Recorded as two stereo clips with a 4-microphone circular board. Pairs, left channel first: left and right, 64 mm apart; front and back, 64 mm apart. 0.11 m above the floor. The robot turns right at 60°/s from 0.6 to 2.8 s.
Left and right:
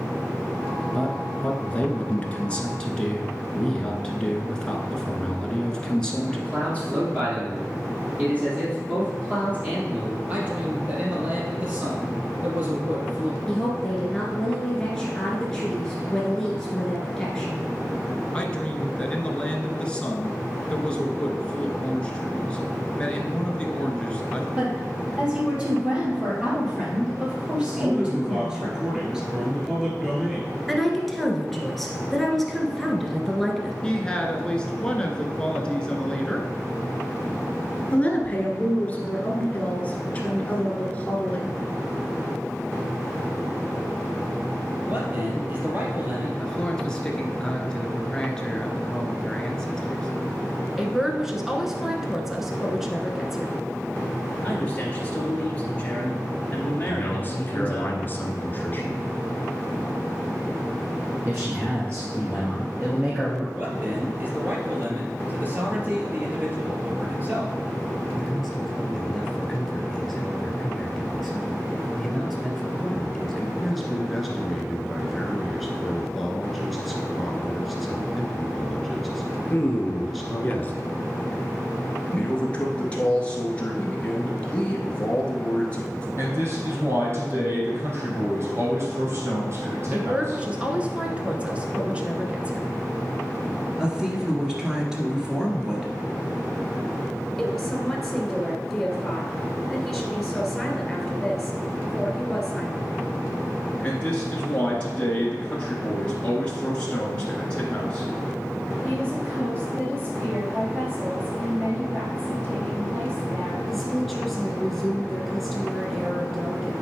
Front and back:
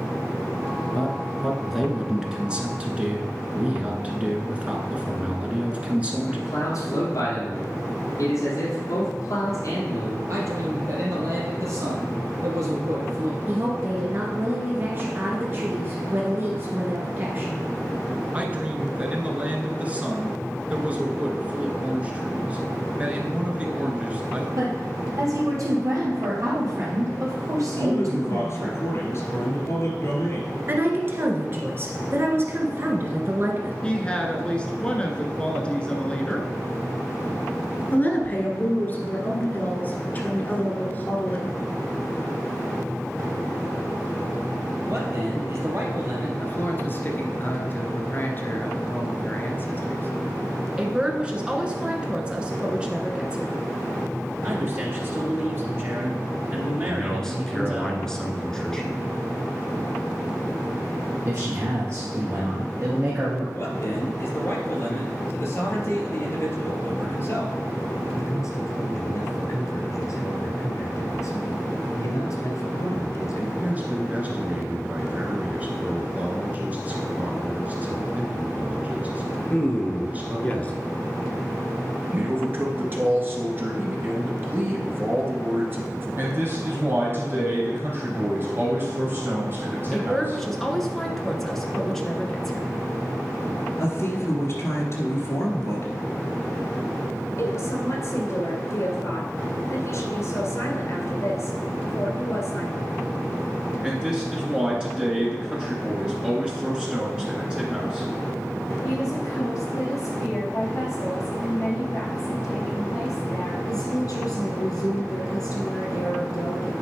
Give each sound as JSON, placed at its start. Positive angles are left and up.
{"t": 0.9, "sound": "a man speaking", "azimuth_deg": 40, "distance_m": 1.1}
{"t": 6.3, "sound": "a man speaking", "azimuth_deg": -25, "distance_m": 3.0}
{"t": 10.3, "sound": "a man speaking", "azimuth_deg": -150, "distance_m": 3.0}
{"t": 13.5, "sound": "a woman speaking", "azimuth_deg": 165, "distance_m": 1.6}
{"t": 18.3, "sound": "a man speaking", "azimuth_deg": 145, "distance_m": 1.2}
{"t": 24.6, "sound": "a woman speaking", "azimuth_deg": -155, "distance_m": 3.5}
{"t": 27.8, "sound": "a man speaking", "azimuth_deg": -15, "distance_m": 2.0}
{"t": 30.7, "sound": "a woman speaking", "azimuth_deg": 180, "distance_m": 1.3}
{"t": 33.8, "sound": "a woman speaking", "azimuth_deg": 35, "distance_m": 1.1}
{"t": 37.9, "sound": "a woman speaking", "azimuth_deg": 40, "distance_m": 1.3}
{"t": 44.9, "sound": "a man speaking", "azimuth_deg": -145, "distance_m": 3.0}
{"t": 46.4, "sound": "a man speaking", "azimuth_deg": 20, "distance_m": 1.3}
{"t": 50.8, "sound": "a woman speaking", "azimuth_deg": -155, "distance_m": 1.1}
{"t": 54.4, "sound": "a man speaking", "azimuth_deg": 150, "distance_m": 2.0}
{"t": 56.9, "sound": "a man speaking", "azimuth_deg": 75, "distance_m": 1.2}
{"t": 61.2, "sound": "a man speaking", "azimuth_deg": -135, "distance_m": 2.5}
{"t": 63.5, "sound": "a man speaking", "azimuth_deg": -40, "distance_m": 2.5}
{"t": 68.1, "sound": "a man speaking", "azimuth_deg": 0, "distance_m": 2.0}
{"t": 73.6, "sound": "a man speaking", "azimuth_deg": 180, "distance_m": 1.4}
{"t": 79.5, "sound": "a man speaking", "azimuth_deg": 50, "distance_m": 1.3}
{"t": 82.1, "sound": "a man speaking", "azimuth_deg": 150, "distance_m": 1.5}
{"t": 86.2, "sound": "a man speaking", "azimuth_deg": -130, "distance_m": 3.5}
{"t": 89.9, "sound": "a woman speaking", "azimuth_deg": -80, "distance_m": 1.1}
{"t": 93.8, "sound": "a woman speaking", "azimuth_deg": -15, "distance_m": 1.9}
{"t": 97.4, "sound": "a woman speaking", "azimuth_deg": 0, "distance_m": 2.0}
{"t": 103.8, "sound": "a man speaking", "azimuth_deg": 130, "distance_m": 1.5}
{"t": 108.8, "sound": "a woman speaking", "azimuth_deg": -40, "distance_m": 4.0}
{"t": 113.7, "sound": "a woman speaking", "azimuth_deg": 0, "distance_m": 3.0}